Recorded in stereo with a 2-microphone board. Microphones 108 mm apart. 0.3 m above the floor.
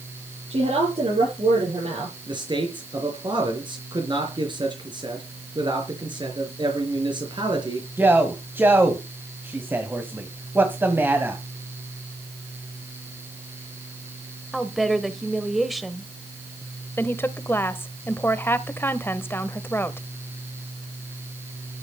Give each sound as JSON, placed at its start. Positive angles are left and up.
{"t": 0.5, "sound": "a woman speaking", "side_deg": -65, "distance_m": 8.5}
{"t": 2.3, "sound": "a man speaking", "side_deg": -45, "distance_m": 4.0}
{"t": 8.0, "sound": "a man speaking", "side_deg": -20, "distance_m": 1.8}
{"t": 14.5, "sound": "a woman speaking", "side_deg": 0, "distance_m": 1.3}
{"t": 17.0, "sound": "a woman speaking", "side_deg": 20, "distance_m": 1.1}